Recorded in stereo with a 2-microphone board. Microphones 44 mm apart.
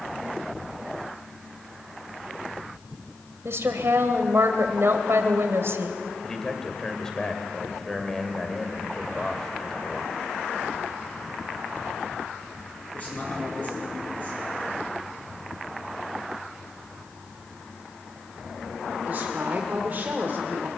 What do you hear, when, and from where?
3.5 s a woman speaking: 65° right (ahead or behind), 1.9 m
6.2 s a man speaking: 15° left (ahead or behind), 2.5 m
12.9 s a man speaking: 35° left (ahead or behind), 7 m
19.1 s a woman speaking: 35° right (ahead or behind), 2.0 m